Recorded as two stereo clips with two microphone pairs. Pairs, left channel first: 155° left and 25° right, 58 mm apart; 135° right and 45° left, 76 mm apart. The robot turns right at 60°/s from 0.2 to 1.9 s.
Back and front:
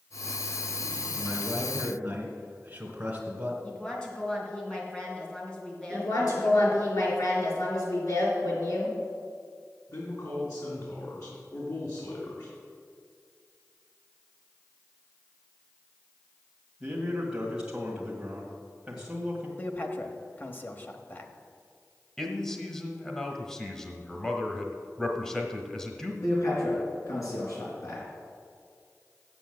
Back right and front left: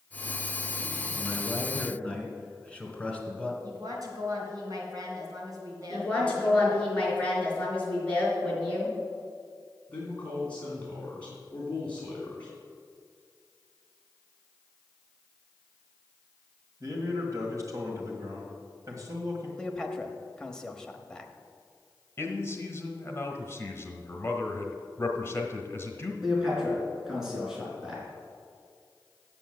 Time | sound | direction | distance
1.1 | a man speaking | 100° right | 1.6 m
3.6 | a woman speaking | 80° left | 2.5 m
5.9 | a woman speaking | 155° left | 4 m
9.9 | a man speaking | 155° left | 3 m
16.8 | a man speaking | 45° left | 1.8 m
19.6 | a man speaking | 155° left | 1.0 m
22.2 | a man speaking | 130° right | 1.3 m
26.2 | a man speaking | 130° left | 3.5 m